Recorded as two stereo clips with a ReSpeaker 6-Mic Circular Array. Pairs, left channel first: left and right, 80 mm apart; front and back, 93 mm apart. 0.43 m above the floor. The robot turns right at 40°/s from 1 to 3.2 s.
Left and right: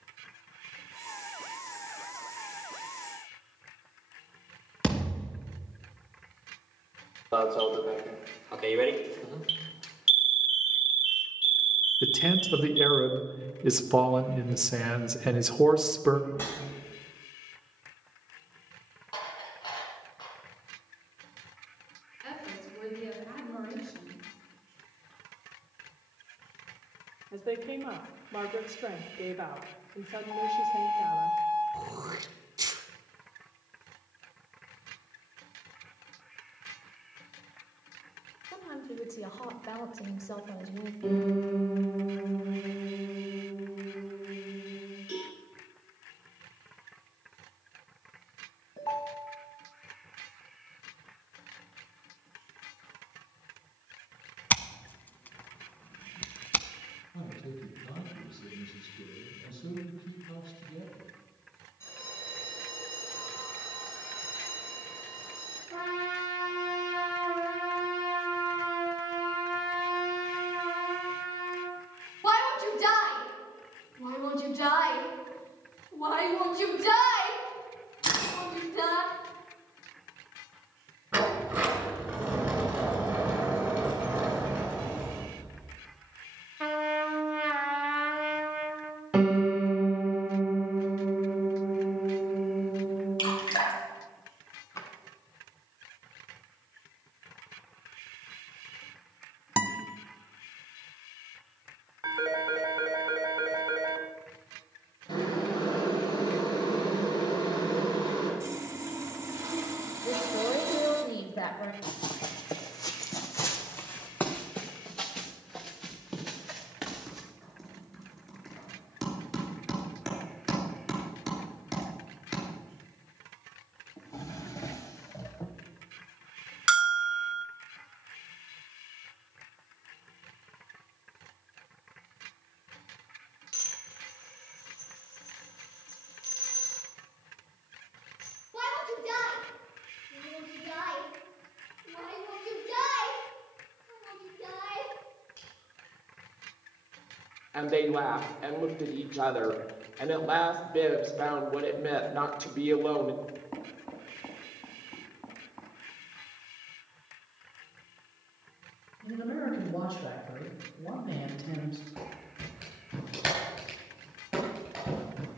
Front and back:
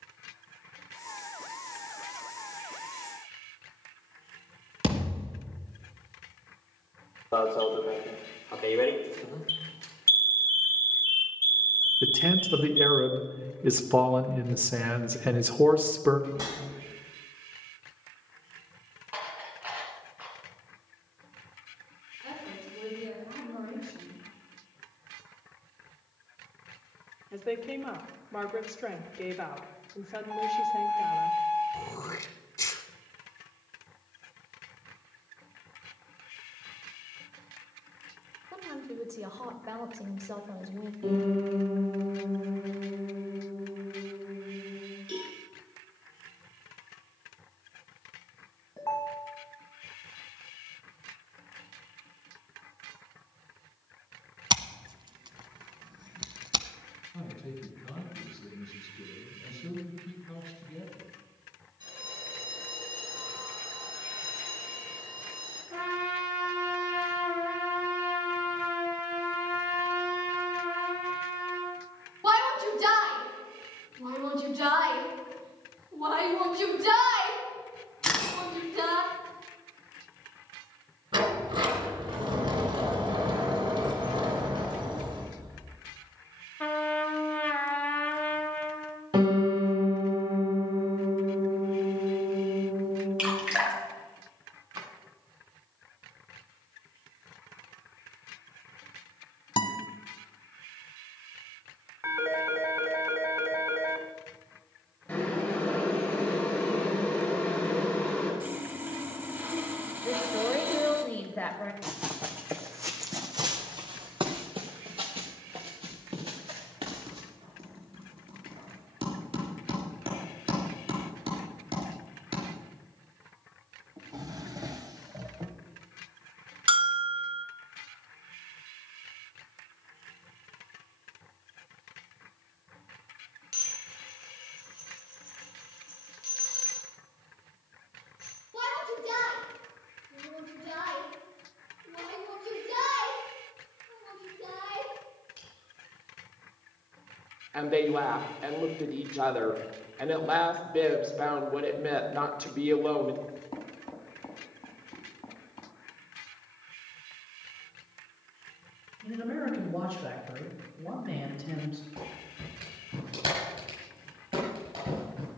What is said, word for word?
Outside the back end. Okay, you ready? Mm-hmm. The tent of the Arab is fallen in the sands, and his horse spurned. Efforts worthy of admiration. As they came up, Margaret's strength gave out, and suddenly she sank down on. Sometimes we would see a hawk balancing himself on his wings. I take it consciously, Missus Gray, and so do the peacocks together. Why won't you die? Why won't you die? Why won't you die? Won't you die? This story will need that right. And they laughed and looked at each other, and at last Bibbs found what it meant not to be alone. In an American watch factory, one man tends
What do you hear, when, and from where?
4.8 s a thud: 165° left, 2.5 m
7.3 s an alarm: 15° right, 1.7 m
12.0 s a man speaking: 160° right, 0.8 m
16.3 s a whoosh: 145° left, 2.5 m
19.1 s dishes clattering: 110° left, 3 m
22.2 s a woman speaking: straight behind, 6 m
27.3 s a woman speaking: 105° right, 1.0 m
30.3 s a violin: 90° left, 7.5 m
31.7 s throat clearing: 50° right, 0.8 m
38.5 s a woman speaking: 130° left, 1.5 m
41.0 s a piano: 170° left, 5.5 m
45.1 s a cowbell: 165° right, 4 m
48.8 s a ringtone: 60° left, 3 m
54.5 s scissors: 155° left, 0.5 m
57.1 s a man speaking: 85° left, 4.5 m
61.8 s a bell: 145° left, 3.5 m
65.7 s a trumpet: 125° left, 7.5 m
72.2 s a shout: 140° left, 4.5 m
78.0 s a camera shutter: 85° left, 3 m
81.1 s a sliding door: 160° right, 2.5 m
86.6 s a trumpet: 35° right, 1.3 m
89.1 s a piano: 170° right, 2.5 m
93.2 s dripping: 100° left, 3 m
94.8 s a drawer: 140° left, 1.6 m
99.6 s a guitar: 20° right, 1.2 m
102.0 s a phone ringing: 125° right, 1.4 m
105.1 s boiling: 80° left, 6 m
108.4 s sawing: 125° right, 1.6 m
110.0 s a woman speaking: 70° left, 1.7 m
111.8 s running footsteps: 100° left, 1.3 m; by 117.3 s 175° right, 3 m
117.1 s typing on a keyboard: straight behind, 3.5 m
124.0 s a drawer: 135° left, 1.0 m
126.7 s a bell: 170° right, 1.0 m
133.5 s dishes clattering: 135° left, 5 m
138.5 s a shout: 165° right, 7.5 m
145.4 s a crack: 150° left, 5 m
147.5 s a woman speaking: 130° right, 1.4 m
153.2 s knocking: 20° left, 3 m
159.0 s a man speaking: 110° left, 6.5 m
162.0 s a clap: 170° right, 6.5 m